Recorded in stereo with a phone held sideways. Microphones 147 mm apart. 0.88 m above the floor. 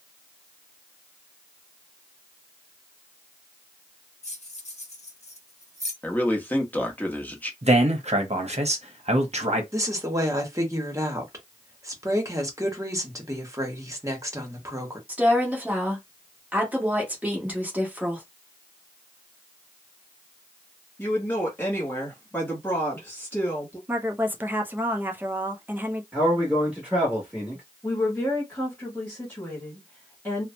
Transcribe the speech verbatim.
I really think, Doctor, there's a ch- Then, cried Boniface, I will drive... This is the way I figure it out. Sprague has good reason to be afraid he's next on the program. Stir in the flour. Add the whites beaten to a stiff froth. You would know it anywhere, by the broad, still... Margaret was perhaps wrong, after all, and Henry... How are we going to travel, Phoenix? We were very comfortably situated, and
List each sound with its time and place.
4.2 s keys jangling: 50° left (ahead or behind), 0.9 m
6.0 s a man speaking: 10° left (ahead or behind), 0.8 m
7.6 s a man speaking: 50° right (ahead or behind), 0.9 m
9.7 s a woman speaking: 20° right (ahead or behind), 1.0 m
15.1 s a woman speaking: 10° right (ahead or behind), 1.3 m
21.0 s a woman speaking: 15° left (ahead or behind), 1.7 m
23.9 s a woman speaking: 15° right (ahead or behind), 0.5 m
26.1 s a man speaking: 5° right (ahead or behind), 1.4 m
27.8 s a woman speaking: 15° left (ahead or behind), 1.6 m